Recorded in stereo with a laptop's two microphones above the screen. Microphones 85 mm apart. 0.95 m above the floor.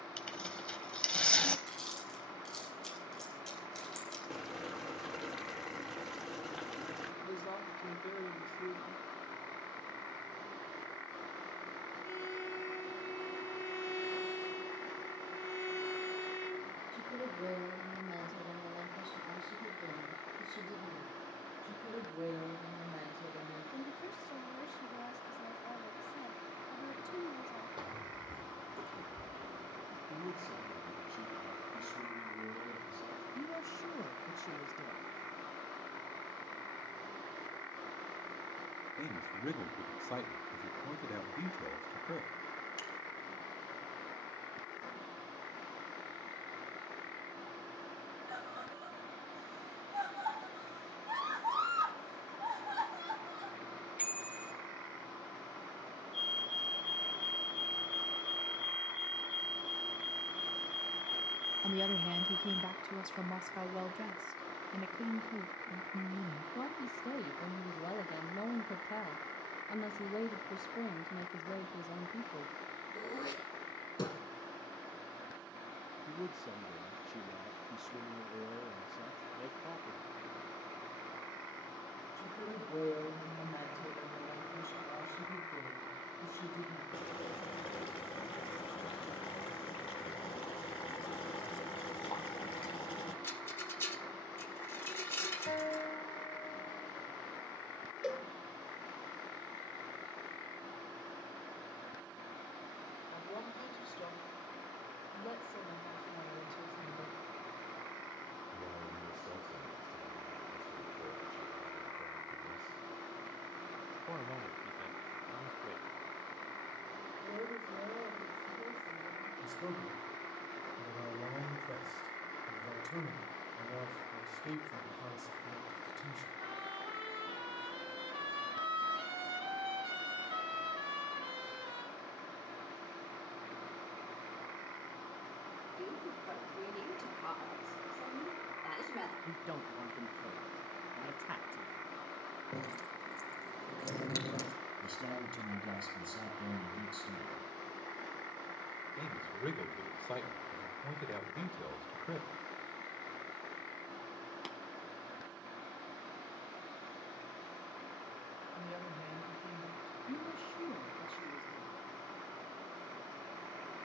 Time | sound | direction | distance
0.2 | tearing paper | 15° left (ahead or behind) | 2.5 m
1.7 | chewing | 5° left (ahead or behind) | 6 m
4.3 | boiling | 5° right (ahead or behind) | 1.4 m
7.2 | a woman speaking | 65° left (ahead or behind) | 1.7 m
12.0 | a violin | 35° left (ahead or behind) | 3 m
16.9 | a woman speaking | 55° right (ahead or behind) | 7.5 m
21.6 | a woman speaking | 25° right (ahead or behind) | 6 m
23.7 | a woman speaking | 50° left (ahead or behind) | 1.8 m
27.8 | footsteps | 55° right (ahead or behind) | 1.8 m
30.1 | a man speaking | 85° right | 8.5 m
33.4 | a woman speaking | 40° left (ahead or behind) | 0.7 m
39.0 | a man speaking | 30° left (ahead or behind) | 1.7 m
42.8 | scissors | 55° left (ahead or behind) | 3.5 m
48.3 | a scream | 45° right (ahead or behind) | 2 m
54.0 | a bicycle bell | 15° right (ahead or behind) | 3 m
56.1 | a fire alarm | 5° left (ahead or behind) | 4 m
61.6 | a woman speaking | 10° right (ahead or behind) | 0.8 m
66.5 | a woman speaking | 45° left (ahead or behind) | 1.1 m
73.0 | throat clearing | 55° left (ahead or behind) | 3 m
76.1 | a man speaking | 5° right (ahead or behind) | 0.6 m
82.2 | a woman speaking | 30° left (ahead or behind) | 5.5 m
86.9 | boiling | 80° left | 4 m
93.2 | a rattle | 25° left (ahead or behind) | 1.1 m
95.5 | a guitar | 75° left (ahead or behind) | 1.9 m
98.0 | a cowbell | 10° right (ahead or behind) | 1.0 m
103.1 | a woman speaking | 85° left | 4 m
108.5 | a man speaking | 50° right (ahead or behind) | 2.5 m
114.1 | a man speaking | 10° right (ahead or behind) | 0.5 m
117.2 | a woman speaking | 75° right (ahead or behind) | 3.5 m
119.4 | a man speaking | centre (ahead or behind) | 3.5 m
126.4 | a trumpet | 85° right | 8 m
135.8 | a woman speaking | 5° left (ahead or behind) | 3 m
139.2 | a man speaking | 25° right (ahead or behind) | 1.1 m
142.5 | dripping | 50° left (ahead or behind) | 3.5 m
144.8 | a man speaking | 70° right (ahead or behind) | 6.5 m
149.0 | a man speaking | 20° left (ahead or behind) | 3.5 m
154.4 | tapping | 5° right (ahead or behind) | 0.9 m
158.5 | a woman speaking | 20° right (ahead or behind) | 4.5 m
160.1 | a woman speaking | 85° left | 9 m